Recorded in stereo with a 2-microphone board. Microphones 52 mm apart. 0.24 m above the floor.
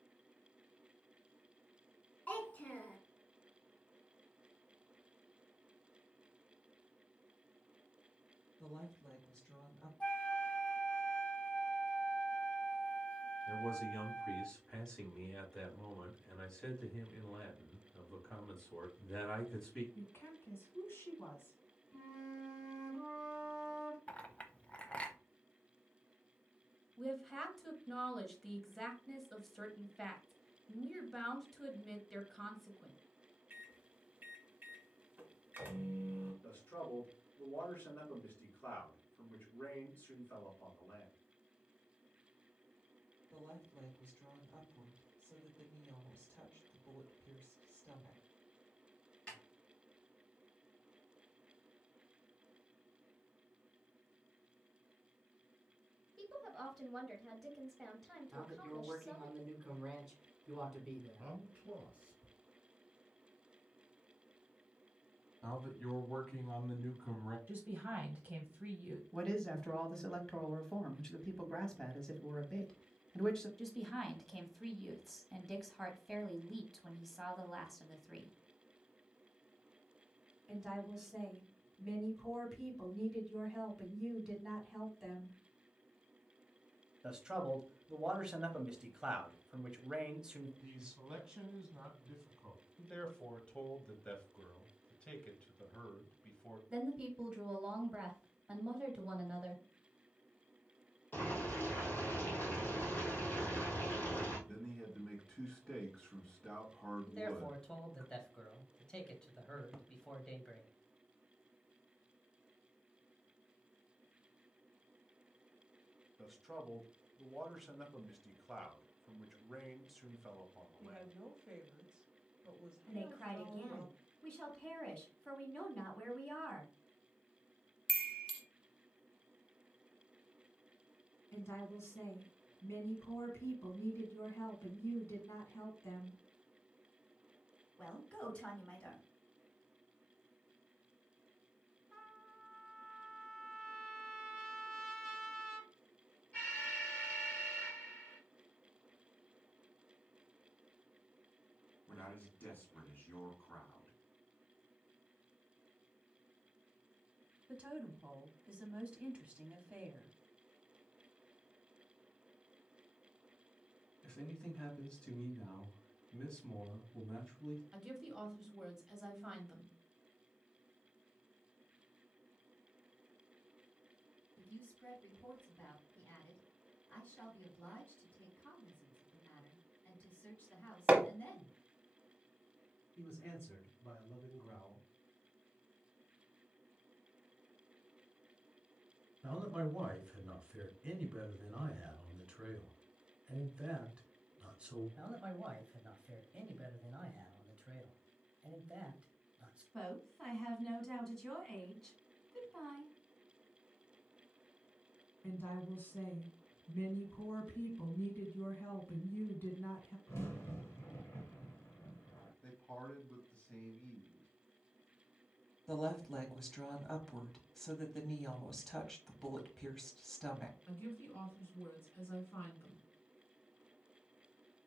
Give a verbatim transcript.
Enter. The life flag was drawn up. There was a young priest passing me at that moment, and I said to him in Latin, of a common sort, that I could speak. You can't guess who she was. We have had to acknowledge the exactness of certain facts, and we are bound to admit their consequence. Thus troubled, the water sent up a misty cloud, from which rain soon fell upon the land. The life flag was drawn upward, so that the knee almost touched the bullet-pierced stomach. People have often wondered how Dickens found time to now accomplish so Now that you're working so on the Newcomb Ranch, you ought to be there. I'm close. Now that you're working on the Newcomb Ranch. Just behind came three youths. What is, after all, this electoral reform, which the people grasp at as if it were a bait? And which the Just behind came three youths, and Dick's heart fairly leaped when he saw the last of the three. And I will say, many poor people needed your help, and you did not help them. Thus troubled, the water sent up a misty cloud, from which rain soon... The selection is not difficult. He therefore told the deaf girl to take it to the herd before... Then the people drew a long breath, and muttered to one another. Then he had to make two stakes from stout, hard wood. Therefore told the deaf girl to take it to the herd before daybreak. Thus troubled, the water sent up a misty cloud, from which rain soon fell upon the land. He had no favorites, but was... And they cried again, "We shall perish, for we know not where we are." And I will say, many poor people needed your help, and you did not help them. Well, go, Tanya, my darling. We're not as desperate as your crowd. The totem pole is a most interesting affair. If anything happens to me now, Miss Moore will naturally... I give the author's words as I find them. If you spread reports about, he added, I shall be obliged to take cognizance of the matter, and to search the house, and then... He was answered by a loving growl. Now that my wife had not fared any better than I had on the trail, and in fact, not so... Now that my wife had not fared any better than I had on the trail, and in fact, not so... Both, I have no doubt, at your age. Goodbye. And I will say, many poor people needed your help, and you did not help them. They parted with the same ease. The left leg was drawn upward, so that the knee almost touched the bullet-pierced stomach. I give the author's words as I find them.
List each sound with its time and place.
2.3 s a child speaking: 30° left (ahead or behind), 1.3 m
8.6 s a woman speaking: 15° left (ahead or behind), 3 m
10.0 s a flute: 25° left (ahead or behind), 0.5 m
13.5 s a man speaking: 15° left (ahead or behind), 2 m
19.9 s a woman speaking: 50° left (ahead or behind), 2.5 m
21.9 s a flute: 10° right (ahead or behind), 3 m
24.1 s a clink: 25° left (ahead or behind), 0.6 m
27.0 s a woman speaking: 5° left (ahead or behind), 1.0 m
33.5 s a microwave: 30° right (ahead or behind), 1.1 m
36.4 s a man speaking: 30° left (ahead or behind), 3 m
43.3 s a woman speaking: 25° left (ahead or behind), 3.5 m
49.3 s a snare drum: 20° left (ahead or behind), 2.5 m
56.2 s a woman speaking: centre (ahead or behind), 0.9 m
58.3 s a man speaking: 10° right (ahead or behind), 2.5 m
61.2 s a man speaking: 20° right (ahead or behind), 3 m
65.4 s a man speaking: 15° left (ahead or behind), 2.0 m
67.5 s a woman speaking: 30° right (ahead or behind), 1.5 m
69.1 s a man speaking: 15° left (ahead or behind), 1.2 m
73.6 s a woman speaking: 5° left (ahead or behind), 1.1 m
80.5 s a woman speaking: 5° right (ahead or behind), 1.9 m
87.0 s a man speaking: 10° right (ahead or behind), 1.0 m
90.6 s a man speaking: 10° right (ahead or behind), 2 m
92.8 s a man speaking: 25° left (ahead or behind), 0.9 m
96.7 s a woman speaking: 15° right (ahead or behind), 1.5 m
101.1 s boiling: 40° left (ahead or behind), 2.5 m
104.5 s a man speaking: 15° left (ahead or behind), 1.4 m
107.1 s a man speaking: 15° left (ahead or behind), 1.1 m
109.7 s a cupboard door: 5° right (ahead or behind), 0.7 m
116.2 s a man speaking: centre (ahead or behind), 1.0 m
120.8 s a woman speaking: 15° right (ahead or behind), 0.9 m
122.9 s a woman speaking: 20° left (ahead or behind), 1.5 m
127.9 s a chime: 5° left (ahead or behind), 1.2 m
131.3 s a woman speaking: 60° left (ahead or behind), 2 m
137.8 s a woman speaking: 20° left (ahead or behind), 3.5 m
141.9 s a trumpet: 5° left (ahead or behind), 1.5 m
146.3 s an alarm: 30° left (ahead or behind), 2.5 m
151.9 s a man speaking: 35° left (ahead or behind), 3.5 m
157.5 s a woman speaking: 25° right (ahead or behind), 1.2 m
164.0 s a man speaking: 15° left (ahead or behind), 1.9 m
167.7 s a woman speaking: 5° right (ahead or behind), 1.3 m
174.4 s a woman speaking: 20° left (ahead or behind), 3.5 m
180.9 s hammering: 25° right (ahead or behind), 0.9 m
183.0 s a man speaking: 40° left (ahead or behind), 2.5 m
189.2 s a man speaking: 20° right (ahead or behind), 1.5 m
195.0 s a man speaking: 20° right (ahead or behind), 1.0 m
199.7 s a woman speaking: 5° left (ahead or behind), 1.9 m
205.2 s a woman speaking: 40° left (ahead or behind), 2.5 m
210.1 s a crack: 60° left (ahead or behind), 2.5 m
212.4 s a man speaking: 25° left (ahead or behind), 1.5 m
215.7 s a woman speaking: 10° left (ahead or behind), 1.3 m
220.7 s a woman speaking: 45° left (ahead or behind), 3 m